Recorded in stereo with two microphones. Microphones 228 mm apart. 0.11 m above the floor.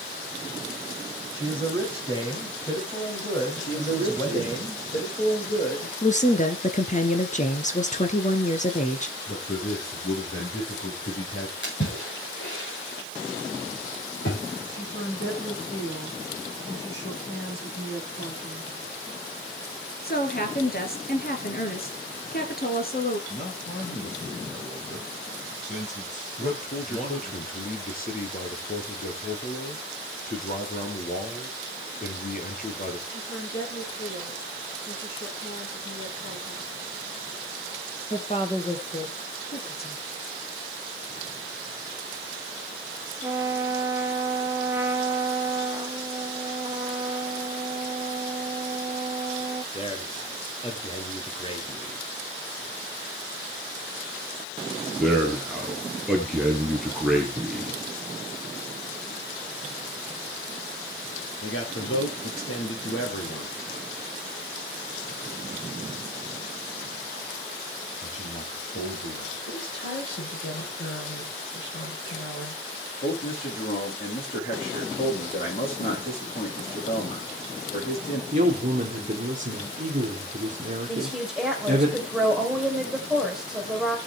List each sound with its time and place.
1.3 s a man speaking: 25° left (ahead or behind), 5.5 m
3.6 s a man speaking: 35° left (ahead or behind), 5.5 m
6.0 s a woman speaking: 35° left (ahead or behind), 1.6 m
9.3 s a man speaking: 65° left (ahead or behind), 7 m
11.6 s a splash: 55° left (ahead or behind), 7 m
14.7 s a woman speaking: 50° left (ahead or behind), 5.5 m
20.0 s a woman speaking: 45° left (ahead or behind), 2.5 m
23.3 s a man speaking: 30° left (ahead or behind), 3.5 m
26.4 s a man speaking: 40° left (ahead or behind), 2.5 m
33.1 s a woman speaking: 60° left (ahead or behind), 9.5 m
38.1 s a woman speaking: 25° left (ahead or behind), 2.5 m
43.2 s a trumpet: 15° right (ahead or behind), 1.3 m
49.7 s a man speaking: 25° left (ahead or behind), 2 m
55.0 s a man speaking: centre (ahead or behind), 1.9 m
61.4 s a man speaking: 65° left (ahead or behind), 3 m
68.0 s a man speaking: 60° left (ahead or behind), 5 m
69.5 s a woman speaking: 55° left (ahead or behind), 9.5 m
73.0 s a man speaking: 40° left (ahead or behind), 7 m
78.3 s a man speaking: 35° right (ahead or behind), 3 m
80.9 s a woman speaking: centre (ahead or behind), 4 m